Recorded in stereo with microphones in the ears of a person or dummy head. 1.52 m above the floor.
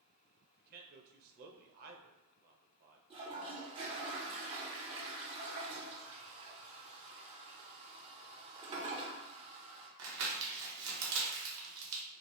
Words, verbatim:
You can't go too slowly either in Lockwood five.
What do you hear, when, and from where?
0.6 s a man speaking: 40° right (ahead or behind), 0.8 m
3.1 s a toilet flushing: 25° right (ahead or behind), 0.7 m
10.0 s crumpling: 75° right (ahead or behind), 1.2 m